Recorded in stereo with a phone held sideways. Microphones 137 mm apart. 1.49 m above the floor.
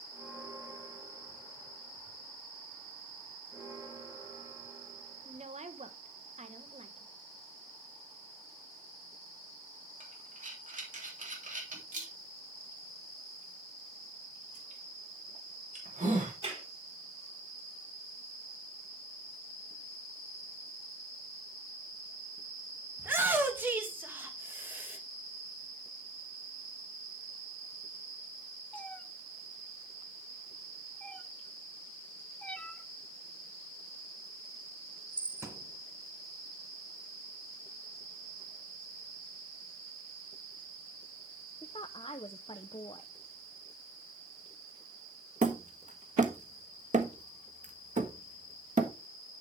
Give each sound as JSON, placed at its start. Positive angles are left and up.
{"t": 0.1, "sound": "a bell", "side_deg": -15, "distance_m": 3.0}
{"t": 5.2, "sound": "a woman speaking", "side_deg": -55, "distance_m": 1.2}
{"t": 10.0, "sound": "breathing", "side_deg": -70, "distance_m": 3.0}
{"t": 16.4, "sound": "a clap", "side_deg": -50, "distance_m": 4.0}
{"t": 23.0, "sound": "a shout", "side_deg": -15, "distance_m": 2.0}
{"t": 28.7, "sound": "a cat meowing", "side_deg": 10, "distance_m": 1.3}
{"t": 35.4, "sound": "a thud", "side_deg": -20, "distance_m": 2.0}
{"t": 41.6, "sound": "a woman speaking", "side_deg": 40, "distance_m": 0.6}
{"t": 45.4, "sound": "hammering", "side_deg": -65, "distance_m": 1.3}